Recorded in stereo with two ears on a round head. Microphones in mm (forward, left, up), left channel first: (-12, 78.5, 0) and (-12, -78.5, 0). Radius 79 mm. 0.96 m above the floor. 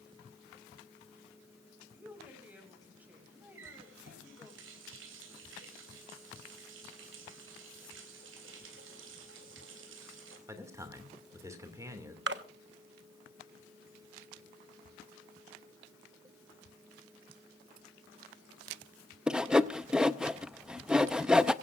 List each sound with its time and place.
1.9 s a woman speaking: 10° right (ahead or behind), 6.5 m
3.5 s a running tap: 75° right (ahead or behind), 3.5 m
10.5 s a man speaking: 15° right (ahead or behind), 2.5 m
12.3 s a splash: 65° right (ahead or behind), 1.3 m
19.3 s sawing: 5° right (ahead or behind), 0.5 m